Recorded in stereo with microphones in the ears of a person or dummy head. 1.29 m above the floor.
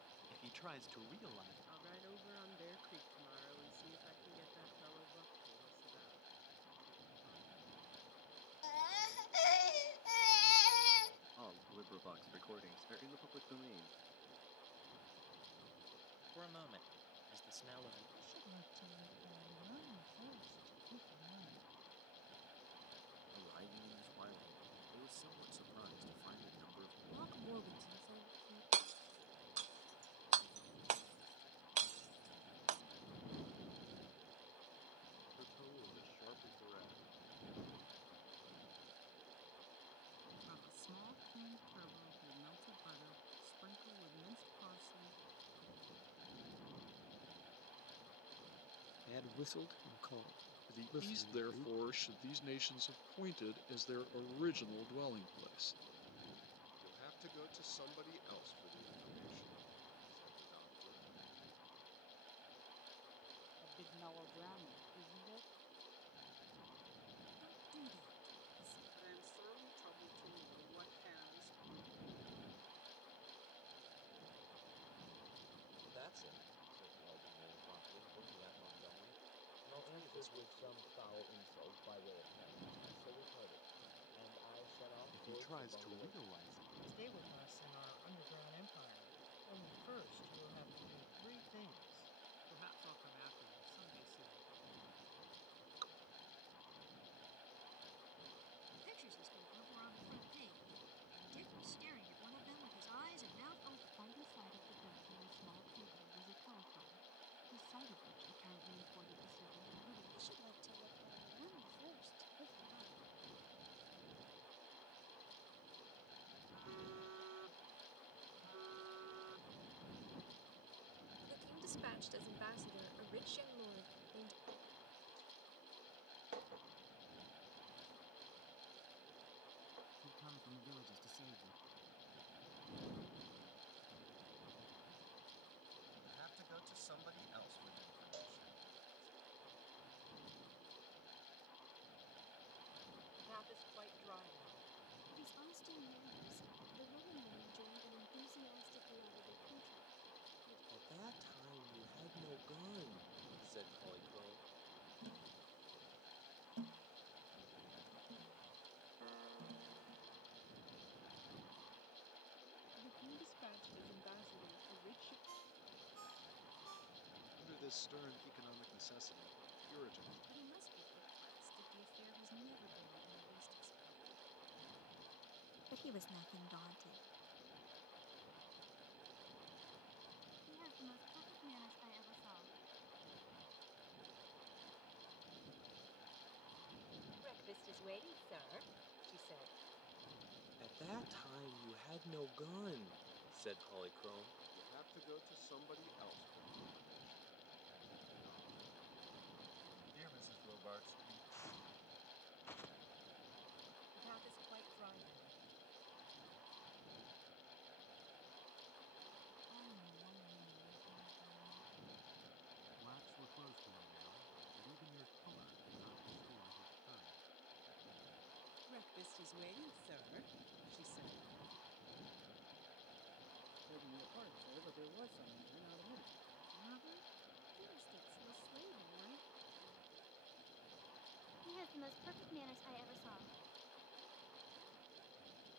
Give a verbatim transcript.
If he tries to realize... I'll ride over on Bear Creek tomorrow and see if I can get that fellow Buck to us about. All LibriVox recordings are in the public domain. For a moment, as the smell of... I should like to let my mama first. Keep in mind. Arriving in the twilight, I was somewhat surprised to find the number of... Walk Morganton, thank you. Her toe was as sharp as the rat. From a small cream turbo with melted butter, sprinkled with minced parsley. Had whistled and called. The East, therefore, should these nations have pointed as their original dwelling place. You'll have to go to somebody else for the information, said the doctor. A big melodrama, isn't it? Don't do that. I am thoroughly troubled to know what has. That's it, said the elder man promptly, looking at Montgomery. I'll answer this with some foul insult by way of thanks, so we parted, and I set off. If he tries to legalize it. Stay with us in our underground empire. Only first, you will have to do three things. Perhaps I'll come after you someday soon. Pictures this week over on the front page. Dick was staring at one of them with his eyes and mouth open. By the side of the bed in a small table was a telephone. The sight of which apparently afforded the servant a little. I should like to look at my room first, if not. The king dispatched as ambassador a rich young lord named... He'd come from the villages to save you. To go to somebody else with information. The path is quite dry now. These austere manners, the Roman man joined an enthusiastic love of the country. At that time, you had no gun, said Polly Crow. The king dispatched as ambassador a rich... Under this stern economic necessity, Puritans... But he must be perplexed that the affair has never been in the least expected. But he was nothing daunted. He has the most perfect manners I ever saw. Breakfast is waiting, sir, she said. At that time, you had no gun, said Polychrome. You'll have to go to somebody else for the information. Dear Missus Robarts, the path is quite dry now. Laps were close to him now, but even your color did not restore his courage. Breakfast is waiting, sir, she said. Taking me apart, sir, but there was something in out of it. Mother? Fiddlesticks, no slave, all right? He has the most perfect manners I ever saw.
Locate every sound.
0.3 s a man speaking: centre (ahead or behind)
1.7 s a woman speaking: 20° right (ahead or behind)
8.6 s a baby crying: 55° left (ahead or behind)
11.4 s a man speaking: 10° right (ahead or behind)
16.4 s a man speaking: 5° right (ahead or behind)
18.1 s a woman speaking: 50° right (ahead or behind)
23.3 s a man speaking: 65° right (ahead or behind)
27.1 s a woman speaking: 65° right (ahead or behind)
28.7 s hammering: 40° right (ahead or behind)
35.4 s a man speaking: 45° left (ahead or behind)
40.5 s a woman speaking: 55° right (ahead or behind)
49.1 s a man speaking: 70° left (ahead or behind)
50.7 s a man speaking: 50° left (ahead or behind)
56.8 s a man speaking: 50° left (ahead or behind)
63.6 s a woman speaking: 10° left (ahead or behind)
67.4 s a woman speaking: 60° right (ahead or behind)
68.9 s a woman speaking: 65° right (ahead or behind)
75.9 s a man speaking: 25° right (ahead or behind)
79.7 s a man speaking: 45° left (ahead or behind)
85.1 s a man speaking: 25° left (ahead or behind)
86.9 s a woman speaking: 50° left (ahead or behind)
92.5 s a man speaking: 40° right (ahead or behind)
95.8 s dripping: 40° right (ahead or behind)
98.8 s a woman speaking: 65° right (ahead or behind)
104.0 s a woman speaking: 5° left (ahead or behind)
110.1 s a woman speaking: 40° right (ahead or behind)
116.5 s a phone buzzing: 75° right (ahead or behind)
121.2 s a woman speaking: 75° right (ahead or behind)
124.5 s a clink: 45° right (ahead or behind)
130.0 s a man speaking: 30° right (ahead or behind)
136.0 s a man speaking: 70° right (ahead or behind)
138.1 s a cowbell: 35° right (ahead or behind)
143.2 s a woman speaking: centre (ahead or behind)
145.1 s a woman speaking: 60° left (ahead or behind)
150.7 s a man speaking: 25° right (ahead or behind)
155.0 s tapping: 85° right
159.0 s a piano: 50° right (ahead or behind)
162.8 s a woman speaking: 50° left (ahead or behind)
165.3 s a ringtone: 80° right
167.4 s a man speaking: 65° left (ahead or behind)
170.3 s a woman speaking: 75° right (ahead or behind)
175.7 s a woman speaking: 75° left (ahead or behind)
180.5 s a woman speaking: 20° right (ahead or behind)
187.2 s a woman speaking: 5° left (ahead or behind)
190.6 s a man speaking: 5° left (ahead or behind)
194.5 s a man speaking: 50° left (ahead or behind)
199.9 s a man speaking: 20° right (ahead or behind)
201.3 s footsteps: 25° left (ahead or behind); by 203.0 s 15° left (ahead or behind)
203.9 s a woman speaking: 45° right (ahead or behind)
209.5 s a woman speaking: 65° right (ahead or behind)
212.8 s a man speaking: 65° right (ahead or behind)
218.7 s a woman speaking: 50° right (ahead or behind)
223.7 s a man speaking: 50° right (ahead or behind)
226.5 s a woman speaking: 50° right (ahead or behind)
231.4 s a woman speaking: 5° right (ahead or behind)